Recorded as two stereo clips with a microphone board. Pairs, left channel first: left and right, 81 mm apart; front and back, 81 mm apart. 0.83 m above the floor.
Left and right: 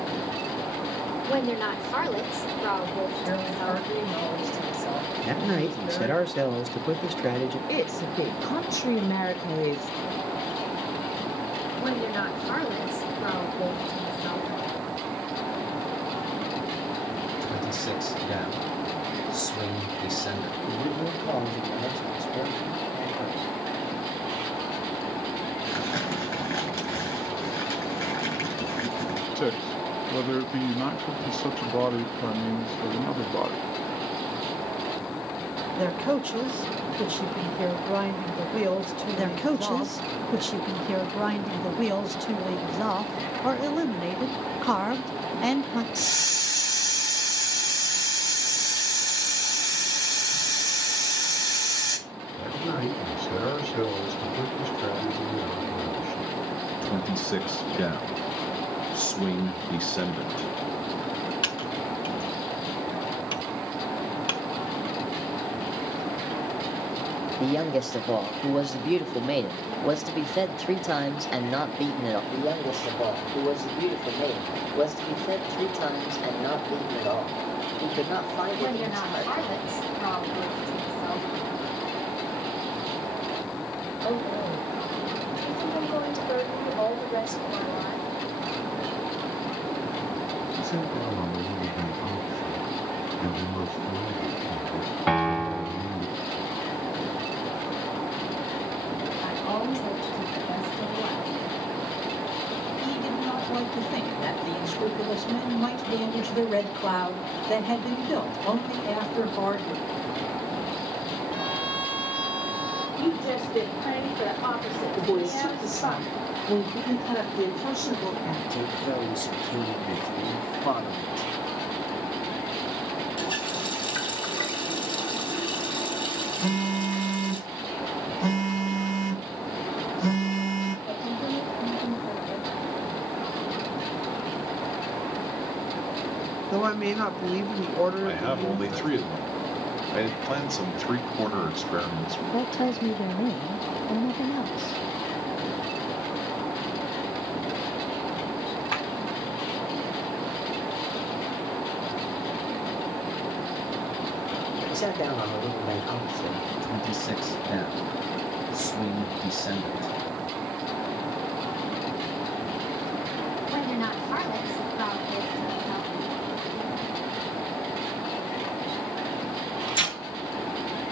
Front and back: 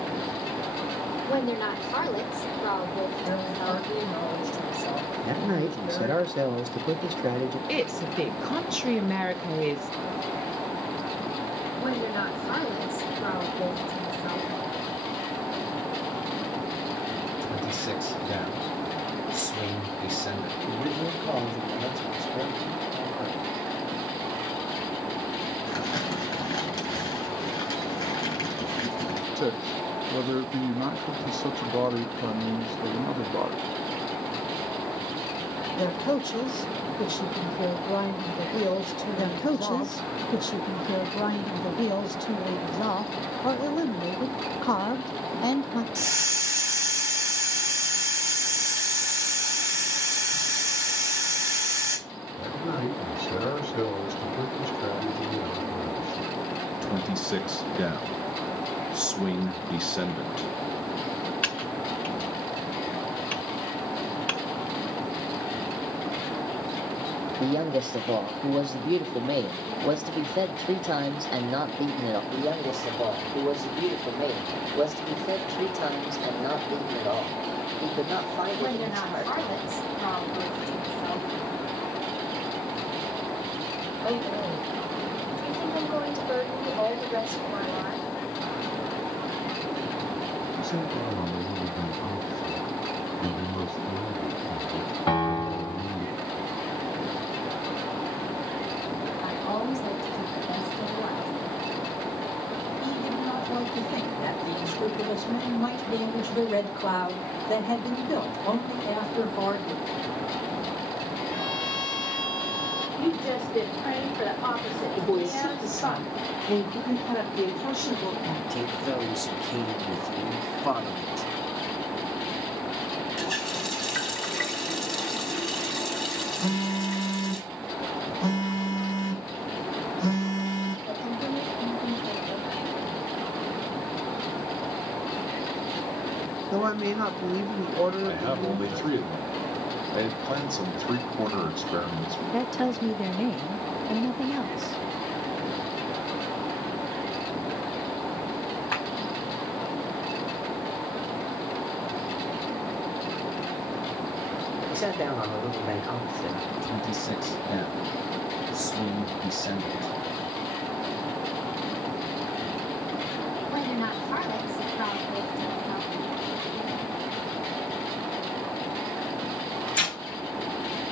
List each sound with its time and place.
1.2 s a woman speaking: 30° left, 2.5 m
3.2 s a woman speaking: 40° left, 4 m
5.2 s a man speaking: straight behind, 1.3 m
7.7 s a woman speaking: 105° left, 1.1 m
11.8 s a woman speaking: 55° left, 8 m
17.4 s a man speaking: 60° left, 8 m
20.6 s a man speaking: 100° left, 1.9 m
25.7 s crumpling: 45° left, 7 m
29.4 s a man speaking: 165° left, 0.9 m
35.8 s a man speaking: 15° right, 1.0 m
39.2 s a man speaking: straight ahead, 0.8 m
46.0 s a hiss: 125° left, 2.5 m
52.4 s a man speaking: 45° left, 4 m
56.8 s a man speaking: 125° left, 1.0 m
61.4 s typing on a keyboard: 75° left, 1.7 m
67.4 s a man speaking: 175° right, 1.1 m
72.3 s a man speaking: 140° left, 3 m
78.5 s a woman speaking: 55° left, 6.5 m
84.0 s a woman speaking: 110° left, 3 m
90.6 s a man speaking: 40° left, 6.5 m
95.1 s a piano: 10° left, 1.6 m
99.2 s a woman speaking: 45° left, 6.5 m
102.8 s a man speaking: 55° left, 3.5 m
111.3 s a violin: 75° left, 3.5 m
113.0 s a woman speaking: 65° left, 2 m
115.0 s a woman speaking: 45° left, 2.5 m
118.5 s a man speaking: 90° left, 1.7 m
123.2 s a running tap: 85° left, 4 m
126.4 s a phone buzzing: 45° left, 4 m
130.8 s a woman speaking: 60° left, 4.5 m
136.5 s a woman speaking: 170° right, 1.3 m
138.0 s a man speaking: 175° left, 2.0 m
142.3 s a woman speaking: 95° left, 0.5 m
148.7 s a clap: 65° left, 5 m
154.7 s a man speaking: 110° left, 3 m
156.6 s a man speaking: 45° left, 5.5 m
163.5 s a woman speaking: 50° left, 7.5 m
169.7 s tearing paper: 75° left, 4 m